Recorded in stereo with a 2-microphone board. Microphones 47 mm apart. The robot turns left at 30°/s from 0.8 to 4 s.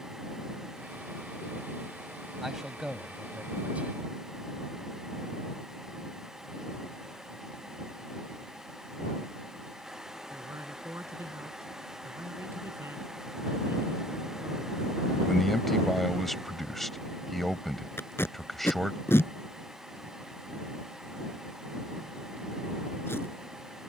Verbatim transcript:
I shall go with November tea. When the empty vial was produced, he opened it, took a short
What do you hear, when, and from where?
2.4 s a man speaking: 10° right; by 4.1 s 55° right
10.3 s a man speaking: 65° right (ahead or behind)
15.2 s a man speaking: 5° left (ahead or behind)
18.0 s tape being pulled: 60° left (ahead or behind)